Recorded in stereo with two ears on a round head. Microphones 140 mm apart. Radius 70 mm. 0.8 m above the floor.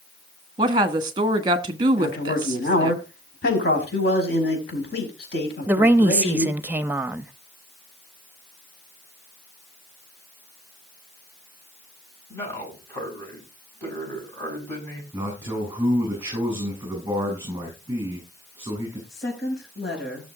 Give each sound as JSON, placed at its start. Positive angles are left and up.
{"t": 0.6, "sound": "a woman speaking", "side_deg": -30, "distance_m": 1.6}
{"t": 2.0, "sound": "a man speaking", "side_deg": 70, "distance_m": 5.0}
{"t": 5.7, "sound": "a woman speaking", "side_deg": -10, "distance_m": 0.7}
{"t": 12.3, "sound": "a man speaking", "side_deg": 15, "distance_m": 6.5}
{"t": 15.1, "sound": "a man speaking", "side_deg": -10, "distance_m": 7.0}
{"t": 19.1, "sound": "a woman speaking", "side_deg": 75, "distance_m": 5.5}